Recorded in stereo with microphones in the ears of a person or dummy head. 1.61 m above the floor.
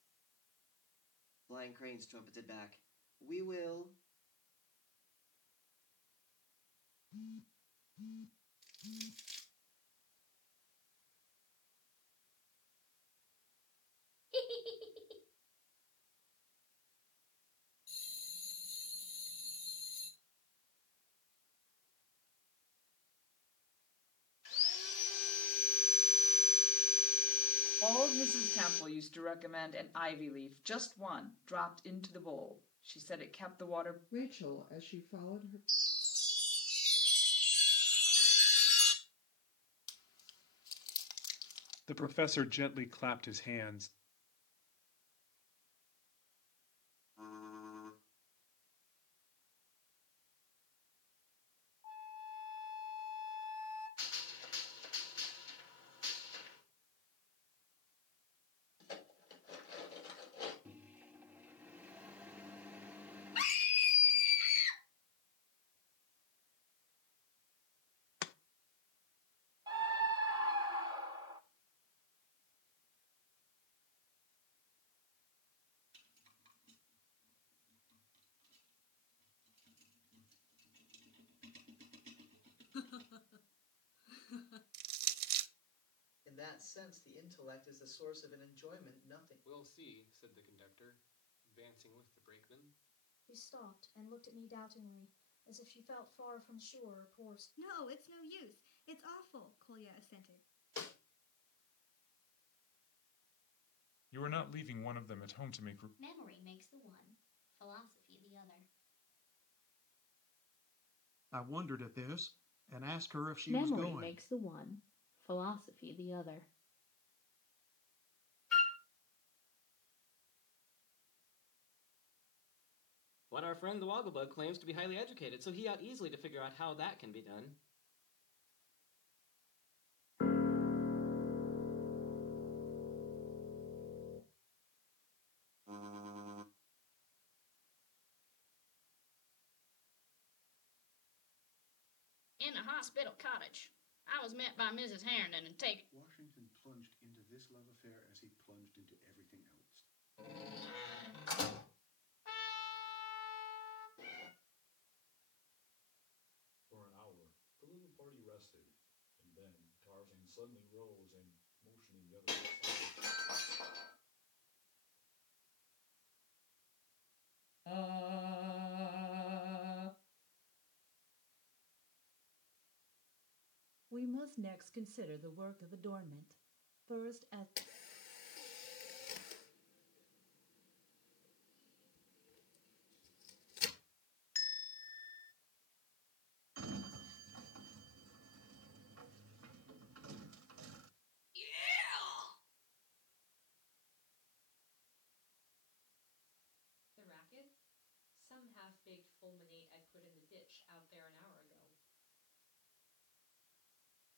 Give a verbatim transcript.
Flying Cranes trumpeted back, "We will." Old Missus Temple used to recommend an ivy leaf, just one, dropped into the bowl. She said it kept the water... Rachel, as she followed her... The professor gently clapped his hands. In that sense, the intellect is the source of an enjoyment, nothing. "We'll see," said the conductor, advancing with the brakeman. She stopped and looked at me doubtingly, as if she felt far from sure, poor... "No, it's no use. It's awful," Kolya assented. "You are not leaving one of them at home to make... Memory makes the one, philosophy the other." I wondered at this, and asked her if she Memory was going. Memory makes the one, philosophy the other. But our friend the Wogglebug claims to be highly educated, so he ought easily to figure out how that can be done. In a hospital cottage, I was met by Missus Harrington and taken... Washington plunged into this love affair as he plunged into everything else. For an hour, the little party rested, and then Tarzan suddenly rose and, motioning the others aside... Uh... We must next consider the work of adornment. First, as... The racket? Some half-baked fulminate I put in the ditch out there an hour ago.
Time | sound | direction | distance
1.5 | a man speaking | 15° left (ahead or behind) | 2.5 m
7.1 | a phone buzzing | 80° left | 0.6 m
8.6 | crushing | centre (ahead or behind) | 2.0 m
14.3 | a giggle | 5° right (ahead or behind) | 3.5 m
17.9 | a bell | 45° left (ahead or behind) | 7 m
24.4 | sawing | 45° left (ahead or behind) | 4.5 m
27.8 | a woman speaking | 5° left (ahead or behind) | 2.5 m
34.1 | a woman speaking | 65° left (ahead or behind) | 2.5 m
35.7 | a chime | 10° left (ahead or behind) | 2 m
39.9 | chewing | 25° left (ahead or behind) | 1.3 m
41.9 | a man speaking | 20° left (ahead or behind) | 0.7 m
47.2 | typing on a keyboard | 5° left (ahead or behind) | 3.5 m
51.8 | a flute | 55° left (ahead or behind) | 7.5 m
54.0 | a gunshot | 25° left (ahead or behind) | 8.5 m
58.8 | dishes clattering | 25° left (ahead or behind) | 6 m
60.6 | a microwave | 10° right (ahead or behind) | 0.7 m
63.4 | a scream | 45° left (ahead or behind) | 3 m
68.2 | chopping | 65° left (ahead or behind) | 0.5 m
69.7 | a scream | 20° right (ahead or behind) | 1.9 m
75.9 | a rattle | 40° right (ahead or behind) | 4 m
82.7 | laughter | 60° left (ahead or behind) | 2 m
84.7 | crushing | 60° right (ahead or behind) | 0.9 m
86.2 | a man speaking | 20° left (ahead or behind) | 8 m
89.5 | a man speaking | 30° left (ahead or behind) | 3 m
93.3 | a woman speaking | 60° left (ahead or behind) | 6 m
97.6 | a woman speaking | 60° left (ahead or behind) | 2 m
100.8 | a snare drum | 15° left (ahead or behind) | 4 m
104.1 | a man speaking | 65° left (ahead or behind) | 1.1 m
106.0 | a woman speaking | 45° left (ahead or behind) | 5 m
111.3 | a man speaking | 15° right (ahead or behind) | 0.8 m
113.5 | a woman speaking | 15° left (ahead or behind) | 1.0 m
118.5 | a flute | 5° left (ahead or behind) | 0.7 m
123.3 | a man speaking | 40° left (ahead or behind) | 1.3 m
130.2 | a piano | 55° left (ahead or behind) | 2 m
135.7 | typing on a keyboard | 40° right (ahead or behind) | 0.5 m
142.4 | a woman speaking | 50° left (ahead or behind) | 1.5 m
145.9 | a man speaking | 15° left (ahead or behind) | 4.5 m
150.2 | a door slam | 25° left (ahead or behind) | 7 m
152.2 | a trumpet | 45° left (ahead or behind) | 5 m
154.0 | a cat meowing | 20° left (ahead or behind) | 4.5 m
156.7 | a man speaking | 25° left (ahead or behind) | 5 m
162.3 | breaking glass | 25° left (ahead or behind) | 5.5 m
167.7 | singing | 55° left (ahead or behind) | 3.5 m
173.9 | a woman speaking | 55° right (ahead or behind) | 0.9 m
177.6 | a camera shutter | 55° left (ahead or behind) | 2.5 m
184.3 | a bell | 15° left (ahead or behind) | 0.9 m
186.6 | a sliding door | 80° right | 0.6 m
191.3 | a shout | 45° left (ahead or behind) | 6 m
197.0 | a woman speaking | 30° left (ahead or behind) | 4 m